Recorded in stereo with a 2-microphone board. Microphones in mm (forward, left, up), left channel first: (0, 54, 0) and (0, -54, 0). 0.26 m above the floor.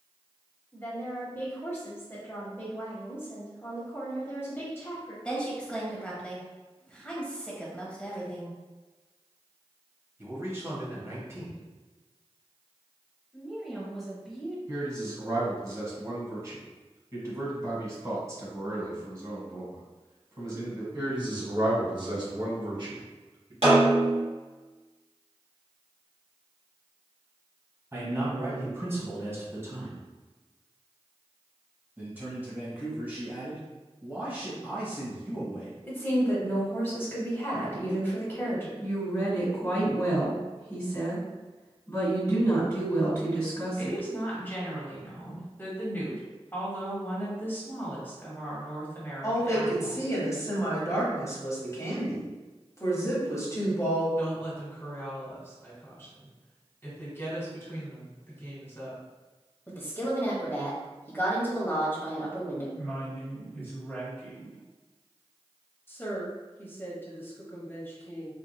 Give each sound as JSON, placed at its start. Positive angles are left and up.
{"t": 0.7, "sound": "a woman speaking", "side_deg": 25, "distance_m": 1.5}
{"t": 5.2, "sound": "a woman speaking", "side_deg": 10, "distance_m": 0.9}
{"t": 10.2, "sound": "a man speaking", "side_deg": -25, "distance_m": 1.1}
{"t": 13.3, "sound": "a woman speaking", "side_deg": 0, "distance_m": 1.0}
{"t": 14.7, "sound": "a man speaking", "side_deg": -30, "distance_m": 1.7}
{"t": 20.9, "sound": "a man speaking", "side_deg": -45, "distance_m": 1.9}
{"t": 23.6, "sound": "a snare drum", "side_deg": -75, "distance_m": 1.9}
{"t": 27.9, "sound": "a man speaking", "side_deg": -25, "distance_m": 1.8}
{"t": 32.0, "sound": "a man speaking", "side_deg": -15, "distance_m": 1.3}
{"t": 35.8, "sound": "a woman speaking", "side_deg": 20, "distance_m": 1.2}
{"t": 38.8, "sound": "a woman speaking", "side_deg": 15, "distance_m": 2.0}
{"t": 43.8, "sound": "a woman speaking", "side_deg": 20, "distance_m": 1.6}
{"t": 49.2, "sound": "a woman speaking", "side_deg": 30, "distance_m": 1.1}
{"t": 54.2, "sound": "a woman speaking", "side_deg": 20, "distance_m": 1.7}
{"t": 59.7, "sound": "a woman speaking", "side_deg": 20, "distance_m": 1.0}
{"t": 62.8, "sound": "a woman speaking", "side_deg": 20, "distance_m": 1.5}
{"t": 65.9, "sound": "a woman speaking", "side_deg": 20, "distance_m": 1.0}